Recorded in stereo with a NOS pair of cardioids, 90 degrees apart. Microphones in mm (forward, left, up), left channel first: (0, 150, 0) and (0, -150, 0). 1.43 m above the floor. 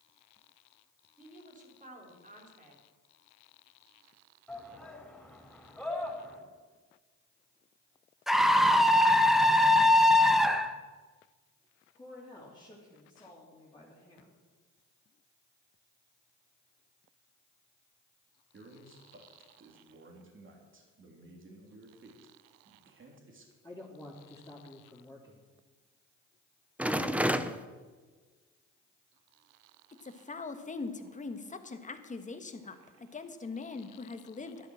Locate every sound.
1.2 s a woman speaking: 25° right, 4.5 m
4.5 s a shout: straight ahead, 5 m
8.3 s a scream: straight ahead, 1.4 m
12.0 s a woman speaking: 15° left, 3.5 m
18.5 s a man speaking: 40° right, 3 m
23.6 s a man speaking: 10° left, 4 m
26.8 s a rattle: 5° right, 0.7 m
29.9 s a woman speaking: 25° left, 1.5 m